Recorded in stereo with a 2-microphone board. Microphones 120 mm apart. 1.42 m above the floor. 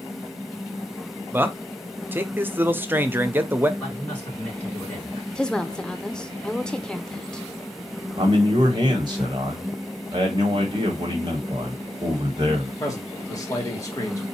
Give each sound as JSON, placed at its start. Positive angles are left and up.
{"t": 1.3, "sound": "a man speaking", "side_deg": -15, "distance_m": 0.5}
{"t": 3.8, "sound": "a man speaking", "side_deg": 15, "distance_m": 3.0}
{"t": 5.3, "sound": "a woman speaking", "side_deg": 5, "distance_m": 0.6}
{"t": 8.2, "sound": "a man speaking", "side_deg": -40, "distance_m": 1.4}
{"t": 12.8, "sound": "a man speaking", "side_deg": 25, "distance_m": 1.5}